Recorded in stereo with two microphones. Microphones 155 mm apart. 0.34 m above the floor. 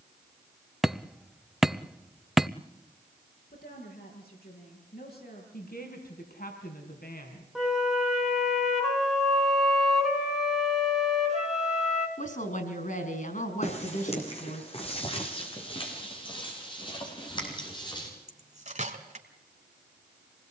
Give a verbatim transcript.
Put down your hat, Mister Germain. No, sir. He gave it to the captain of the band. Whistle when you're ready, and I'll wipe the dishes for you.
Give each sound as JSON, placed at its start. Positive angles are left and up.
{"t": 0.8, "sound": "hammering", "side_deg": 0, "distance_m": 0.6}
{"t": 3.5, "sound": "a woman speaking", "side_deg": 80, "distance_m": 7.5}
{"t": 5.5, "sound": "a woman speaking", "side_deg": 70, "distance_m": 4.0}
{"t": 7.5, "sound": "a flute", "side_deg": 0, "distance_m": 5.0}
{"t": 12.2, "sound": "a woman speaking", "side_deg": 55, "distance_m": 4.5}
{"t": 13.6, "sound": "footsteps", "side_deg": 45, "distance_m": 5.5}
{"t": 18.3, "sound": "cutlery clinking", "side_deg": -50, "distance_m": 2.5}